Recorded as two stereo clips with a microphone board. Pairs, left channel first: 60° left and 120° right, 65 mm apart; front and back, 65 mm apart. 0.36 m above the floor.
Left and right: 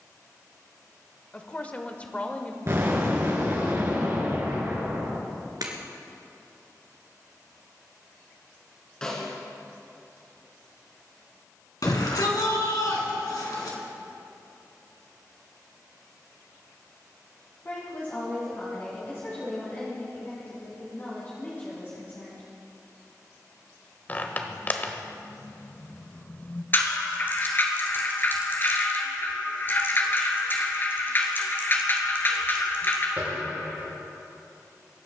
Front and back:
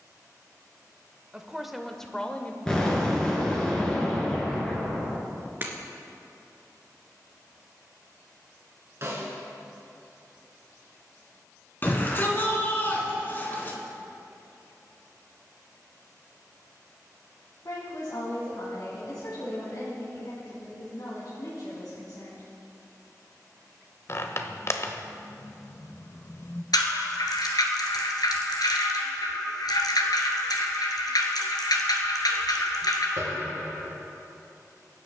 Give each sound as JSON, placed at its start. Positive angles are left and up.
{"t": 1.3, "sound": "a woman speaking", "azimuth_deg": 110, "distance_m": 1.0}
{"t": 2.7, "sound": "an explosion", "azimuth_deg": -80, "distance_m": 4.5}
{"t": 5.6, "sound": "breaking glass", "azimuth_deg": -125, "distance_m": 2.0}
{"t": 9.0, "sound": "a snare drum", "azimuth_deg": 135, "distance_m": 3.0}
{"t": 11.8, "sound": "a shout", "azimuth_deg": 55, "distance_m": 3.5}
{"t": 17.6, "sound": "a woman speaking", "azimuth_deg": 5, "distance_m": 2.5}
{"t": 24.1, "sound": "a squeak", "azimuth_deg": 10, "distance_m": 0.9}
{"t": 26.7, "sound": "a rattle", "azimuth_deg": 5, "distance_m": 1.9}
{"t": 33.2, "sound": "tapping", "azimuth_deg": 180, "distance_m": 5.5}